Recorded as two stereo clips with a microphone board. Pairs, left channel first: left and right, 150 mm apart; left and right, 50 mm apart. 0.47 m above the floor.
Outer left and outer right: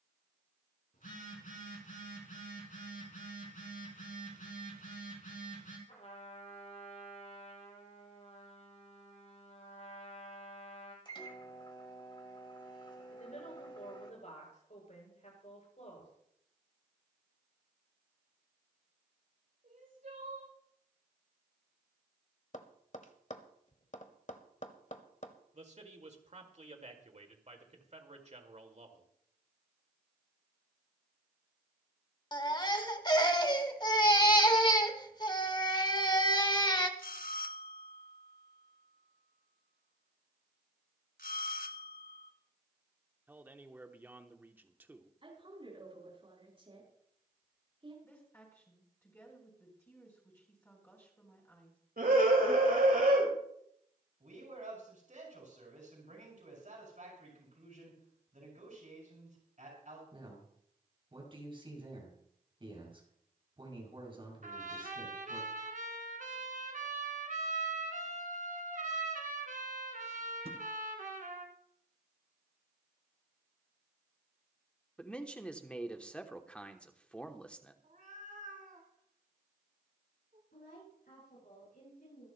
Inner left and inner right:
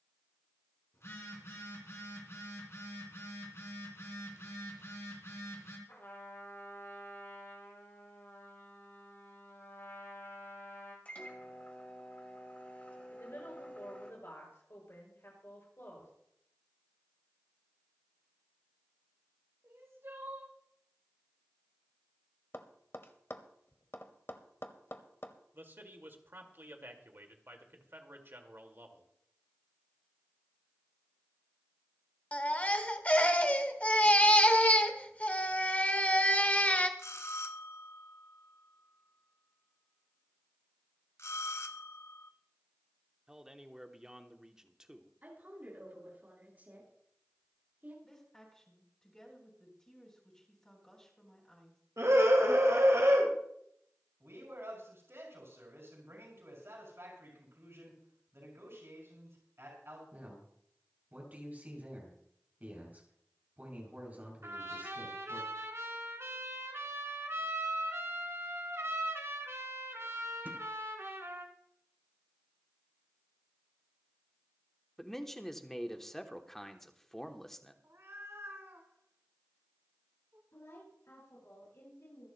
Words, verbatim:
The middle of the floor where the box opened kept both closed. Please don't. The city was promptly evacuated by the Confederate General Lovell. Held anywhere beyond the region, too. I pondered over what father had said. He... This action, together with the tears which he saw gush from my eyes. We were of substantial service in bringing to a satisfactory conclusion the negotiations at Al... Now, what do you see there? He asked, pointing horizontally with his stick toward... But mention is made of several kinds of formlessness. Polite, affable, ingenuous.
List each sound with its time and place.
0.9 s a phone buzzing: 60° left (ahead or behind), 3.5 m
5.9 s a trumpet: 55° left (ahead or behind), 6 m
11.1 s a microwave: 30° left (ahead or behind), 2.5 m
13.1 s a woman speaking: 50° left (ahead or behind), 8 m
19.6 s crying: 60° right (ahead or behind), 6 m
22.5 s tapping: 50° left (ahead or behind), 1.1 m
25.5 s a man speaking: 50° right (ahead or behind), 2.0 m
32.3 s a baby crying: 30° left (ahead or behind), 1.1 m
37.0 s a bell: 65° left (ahead or behind), 0.7 m
43.3 s a man speaking: 10° right (ahead or behind), 1.0 m
45.2 s a woman speaking: 35° right (ahead or behind), 9 m
48.0 s a woman speaking: 15° left (ahead or behind), 4 m
52.0 s a scream: 75° right (ahead or behind), 5 m
54.2 s a man speaking: 55° right (ahead or behind), 5.5 m
60.1 s a man speaking: 35° right (ahead or behind), 6 m
64.4 s a trumpet: 60° right (ahead or behind), 1.8 m
70.5 s a thud: 40° right (ahead or behind), 2.5 m
75.0 s a man speaking: 5° left (ahead or behind), 1.1 m
77.8 s a cat meowing: 60° right (ahead or behind), 2 m
80.5 s a woman speaking: 75° left (ahead or behind), 7.5 m